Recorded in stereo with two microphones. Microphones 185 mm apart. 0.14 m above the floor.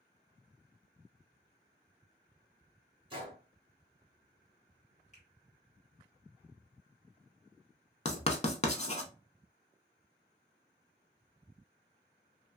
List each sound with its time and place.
3.1 s a gunshot: 25° right (ahead or behind), 1.3 m
5.1 s a finger snap: 40° left (ahead or behind), 1.7 m
8.1 s writing: 35° left (ahead or behind), 0.5 m